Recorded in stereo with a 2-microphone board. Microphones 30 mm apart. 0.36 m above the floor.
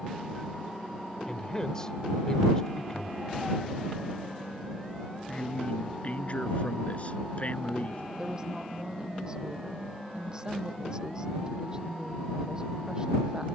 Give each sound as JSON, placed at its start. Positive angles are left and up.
{"t": 1.3, "sound": "a man speaking", "side_deg": 20}
{"t": 5.3, "sound": "a man speaking", "side_deg": 50}
{"t": 8.2, "sound": "a woman speaking", "side_deg": -20}